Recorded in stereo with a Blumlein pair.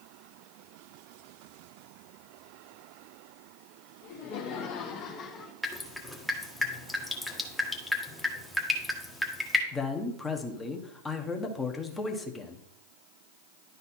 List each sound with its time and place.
4.0 s laughter: 40° left, 2 m; by 5.5 s 15° left, 0.9 m
5.6 s dripping: straight ahead, 1.3 m
9.7 s a man speaking: 10° left, 1.3 m